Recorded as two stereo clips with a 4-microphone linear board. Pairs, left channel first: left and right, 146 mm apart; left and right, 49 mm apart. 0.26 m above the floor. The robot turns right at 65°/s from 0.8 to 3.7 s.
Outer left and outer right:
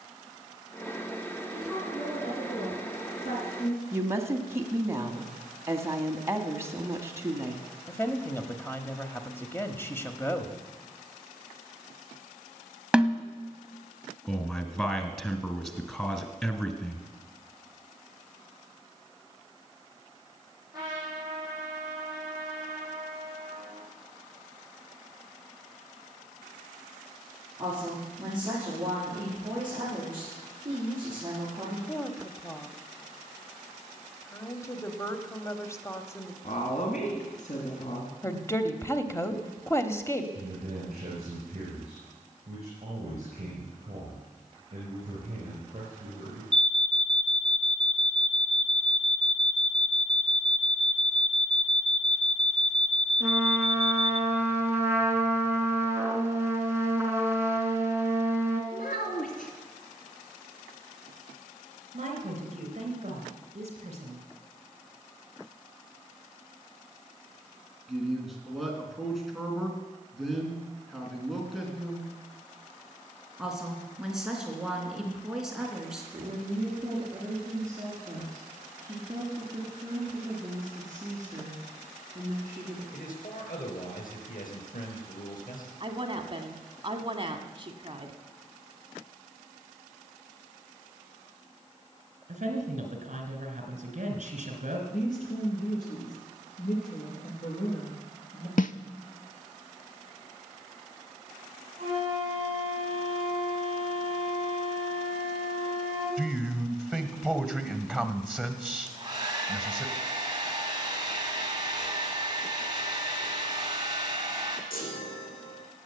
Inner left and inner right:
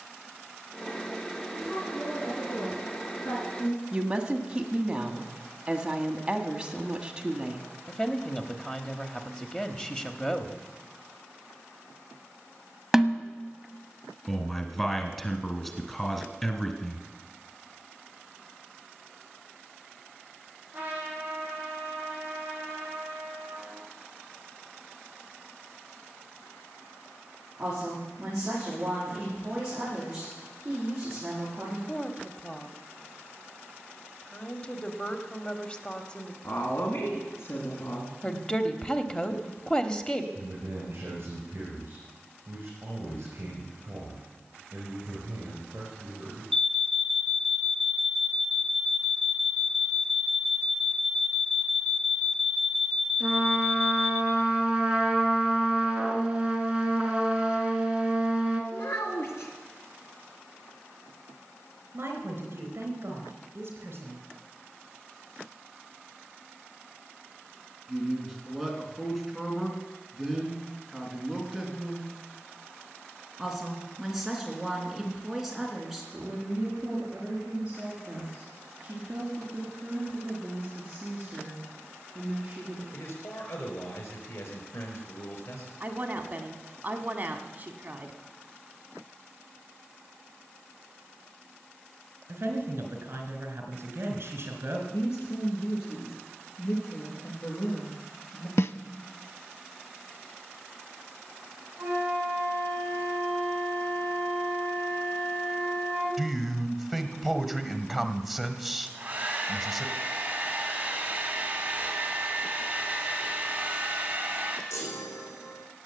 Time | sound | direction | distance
1.5 | a woman speaking | 10° right | 4.5 m
3.9 | a woman speaking | 20° right (ahead or behind) | 1.8 m
7.9 | a woman speaking | 15° left (ahead or behind) | 1.3 m
12.9 | a snare drum | 5° right (ahead or behind) | 1.2 m
14.3 | a man speaking | 10° left (ahead or behind) | 1.4 m
20.7 | a trumpet | 30° right (ahead or behind) | 7.5 m
27.6 | a woman speaking | 25° right (ahead or behind) | 9 m
31.9 | a woman speaking | 20° left (ahead or behind) | 1.1 m
36.4 | a woman speaking | 60° left (ahead or behind) | 2.5 m
38.2 | a woman speaking | 20° left (ahead or behind) | 1.2 m
40.4 | a man speaking | 50° right (ahead or behind) | 5.5 m
46.5 | an alarm | 5° left (ahead or behind) | 1.4 m
53.2 | a trumpet | 20° right (ahead or behind) | 2 m
58.7 | a child speaking | 65° left (ahead or behind) | 3 m
61.9 | a woman speaking | 50° right (ahead or behind) | 4 m
67.9 | a man speaking | centre (ahead or behind) | 3.5 m
73.4 | a woman speaking | 5° right (ahead or behind) | 3 m
76.1 | a woman speaking | 25° right (ahead or behind) | 4 m
82.9 | a man speaking | 70° left (ahead or behind) | 4.5 m
85.8 | a woman speaking | 35° right (ahead or behind) | 1.7 m
92.3 | a woman speaking | 55° right (ahead or behind) | 3 m
94.9 | a woman speaking | 60° left (ahead or behind) | 7 m
98.6 | a snare drum | 65° left (ahead or behind) | 0.5 m
101.8 | a flute | 55° right (ahead or behind) | 8.5 m
106.2 | a man speaking | 5° left (ahead or behind) | 1.3 m
108.9 | a hair dryer | 30° right (ahead or behind) | 2 m
114.7 | a chime | 85° left | 3.5 m